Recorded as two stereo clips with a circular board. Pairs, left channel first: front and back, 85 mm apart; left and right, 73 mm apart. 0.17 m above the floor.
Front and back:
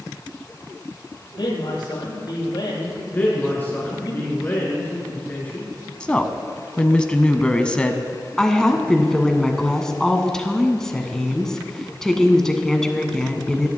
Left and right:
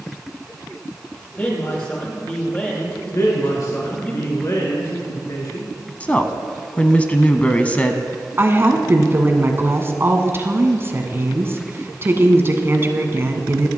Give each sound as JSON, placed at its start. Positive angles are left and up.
{"t": 1.4, "sound": "a man speaking", "azimuth_deg": 30, "distance_m": 6.0}
{"t": 3.1, "sound": "a man speaking", "azimuth_deg": 65, "distance_m": 3.0}
{"t": 6.0, "sound": "a woman speaking", "azimuth_deg": 60, "distance_m": 1.1}
{"t": 8.4, "sound": "a woman speaking", "azimuth_deg": -75, "distance_m": 1.5}